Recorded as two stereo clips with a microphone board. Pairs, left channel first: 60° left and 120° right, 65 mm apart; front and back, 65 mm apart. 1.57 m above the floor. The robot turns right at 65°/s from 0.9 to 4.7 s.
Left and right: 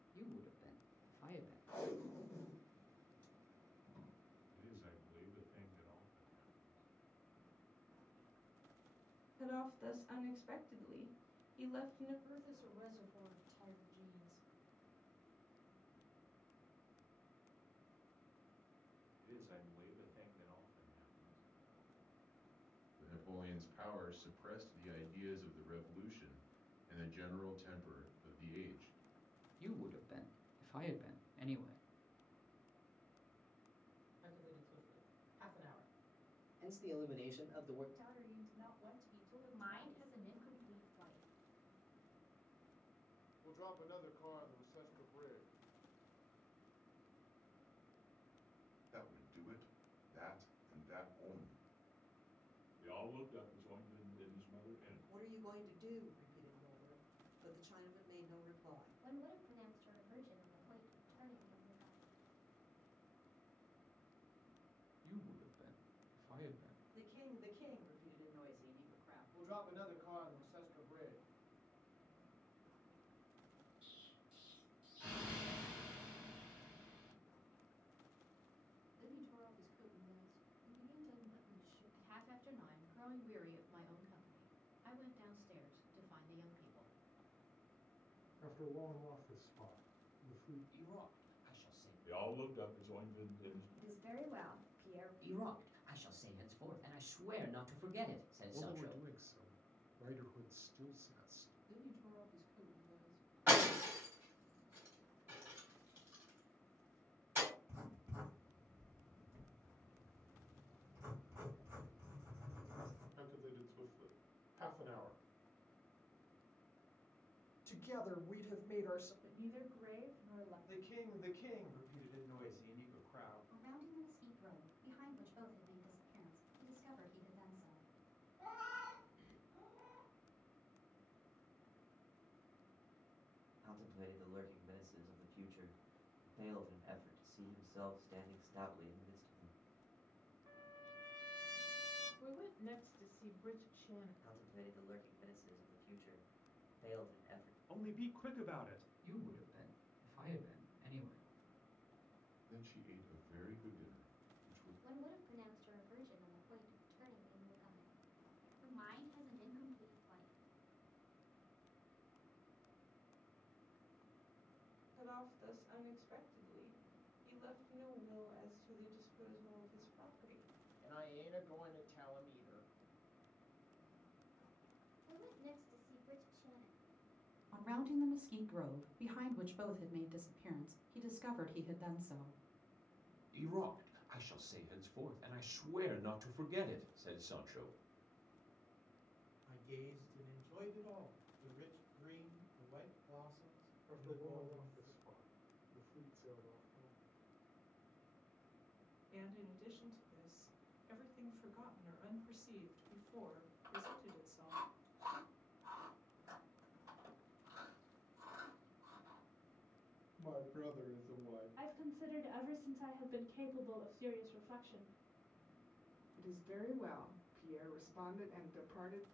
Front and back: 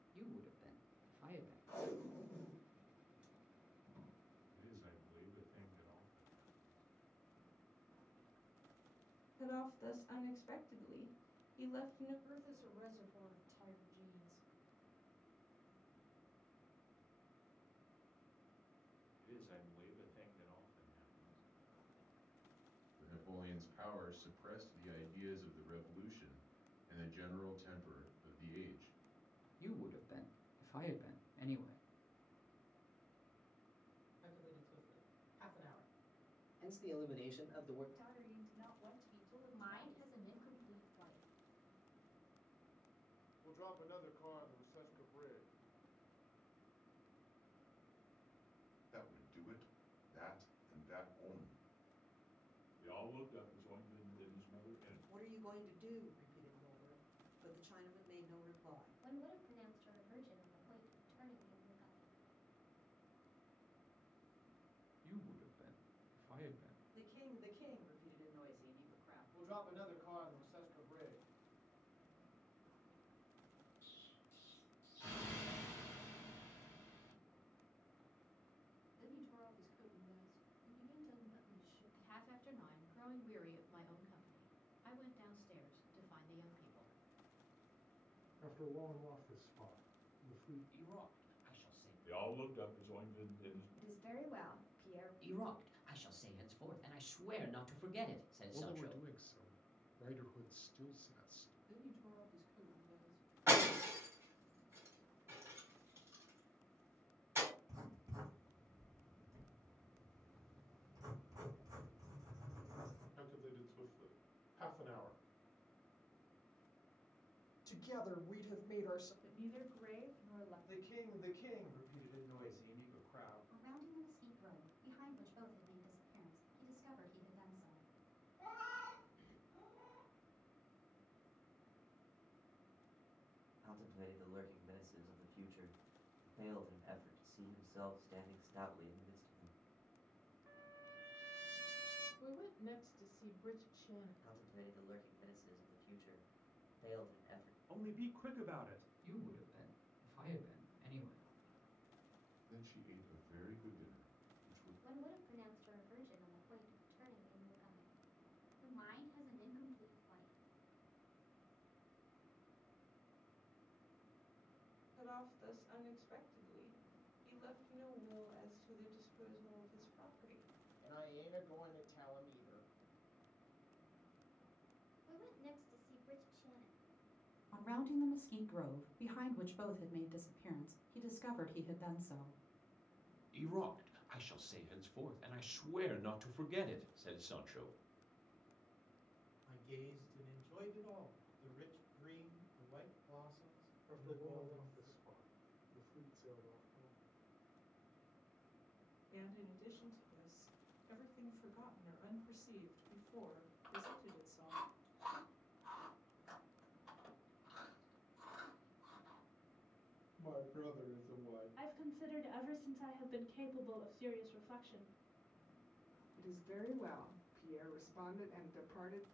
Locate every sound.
0.1 s a man speaking: 95° left, 0.6 m; by 1.6 s 135° left, 0.6 m
1.7 s tape being pulled: 15° left, 1.6 m; by 4.2 s 175° left, 1.6 m
4.5 s a man speaking: 170° left, 1.2 m; by 6.8 s 175° right, 1.2 m
9.4 s a woman speaking: 45° right, 1.4 m
12.2 s a woman speaking: 145° right, 1.1 m
19.2 s a man speaking: 70° right, 0.7 m
23.0 s a man speaking: straight behind, 1.2 m
29.6 s a man speaking: 20° right, 0.5 m
34.2 s a man speaking: 70° right, 1.4 m
36.6 s a man speaking: 75° right, 1.5 m
38.0 s a woman speaking: 100° right, 1.5 m
39.4 s a woman speaking: 5° right, 0.8 m
43.4 s a man speaking: 40° left, 0.5 m
48.9 s a man speaking: 80° right, 1.3 m
52.8 s a man speaking: 50° right, 0.8 m
55.1 s a woman speaking: 115° right, 0.9 m
59.0 s a woman speaking: 95° right, 1.7 m
65.0 s a man speaking: 120° right, 0.7 m
66.9 s a woman speaking: 165° right, 0.9 m
69.3 s a man speaking: 105° right, 1.5 m
73.8 s an explosion: 50° right, 1.7 m
79.0 s a woman speaking: 90° right, 1.9 m
81.9 s a woman speaking: 65° right, 0.9 m
88.4 s a man speaking: 80° left, 0.8 m
90.7 s a man speaking: 65° left, 0.7 m
92.0 s a man speaking: 45° left, 0.6 m
93.8 s a woman speaking: 70° right, 0.9 m
95.2 s a man speaking: 85° right, 0.9 m
98.5 s a man speaking: 70° right, 0.5 m
101.7 s a woman speaking: 100° right, 1.6 m
103.5 s breaking glass: 150° right, 1.7 m
107.7 s writing: 165° right, 1.4 m
113.2 s a man speaking: 85° right, 1.7 m
117.7 s a woman speaking: 10° left, 0.7 m
119.2 s a woman speaking: 75° right, 0.8 m
120.7 s a woman speaking: 25° left, 0.6 m
123.5 s a woman speaking: 170° right, 1.3 m
128.4 s a cat meowing: 60° right, 1.6 m
133.6 s a man speaking: 135° right, 0.7 m
140.5 s a trumpet: 125° right, 0.8 m
142.2 s a woman speaking: straight ahead, 0.7 m
144.2 s a man speaking: 5° left, 0.7 m
147.7 s a man speaking: 130° left, 0.5 m
149.0 s a man speaking: 85° right, 1.8 m
152.5 s a man speaking: 170° right, 0.9 m
154.8 s a woman speaking: 120° right, 0.9 m
158.6 s a woman speaking: 25° right, 1.3 m
165.0 s a woman speaking: 85° right, 1.6 m
170.8 s a woman speaking: 10° right, 0.8 m
175.1 s a woman speaking: 95° right, 1.0 m
177.5 s a woman speaking: 55° right, 0.7 m
183.3 s a man speaking: 100° right, 0.7 m
189.4 s a man speaking: 80° right, 1.6 m
193.9 s a man speaking: 175° right, 0.8 m
199.1 s a woman speaking: 40° right, 1.1 m
203.6 s chewing: 95° right, 1.5 m
210.2 s a woman speaking: 15° right, 0.9 m
211.6 s a woman speaking: 90° right, 1.8 m
216.2 s a woman speaking: 50° right, 1.4 m